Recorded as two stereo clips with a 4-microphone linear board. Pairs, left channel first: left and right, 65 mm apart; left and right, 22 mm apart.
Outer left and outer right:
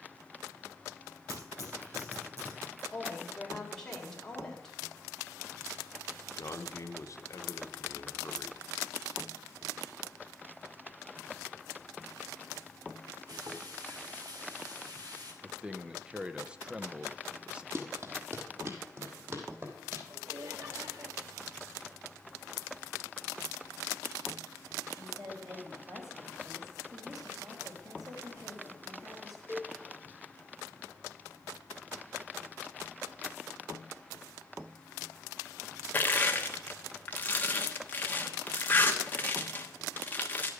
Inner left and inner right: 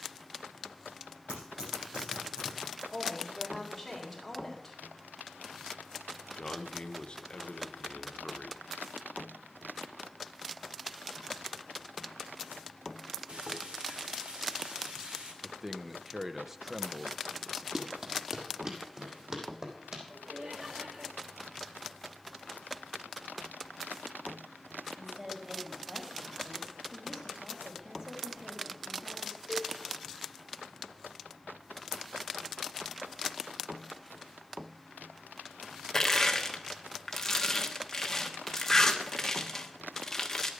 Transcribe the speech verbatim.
only to have the change own it. John Dean was evidently in a hurry. The thing that carried us trembled.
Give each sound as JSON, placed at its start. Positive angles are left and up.
{"t": 1.3, "sound": "tearing paper", "side_deg": -45, "distance_m": 6.0}
{"t": 2.9, "sound": "a woman speaking", "side_deg": 10, "distance_m": 3.5}
{"t": 6.4, "sound": "a man speaking", "side_deg": 55, "distance_m": 0.9}
{"t": 13.3, "sound": "frying", "side_deg": -80, "distance_m": 2.0}
{"t": 15.4, "sound": "a man speaking", "side_deg": -15, "distance_m": 0.7}
{"t": 17.8, "sound": "running footsteps", "side_deg": -40, "distance_m": 1.9}
{"t": 20.1, "sound": "laughter", "side_deg": -60, "distance_m": 1.9}
{"t": 25.0, "sound": "a woman speaking", "side_deg": -65, "distance_m": 4.5}
{"t": 29.5, "sound": "a cowbell", "side_deg": -40, "distance_m": 1.7}
{"t": 35.9, "sound": "crushing", "side_deg": 25, "distance_m": 1.2}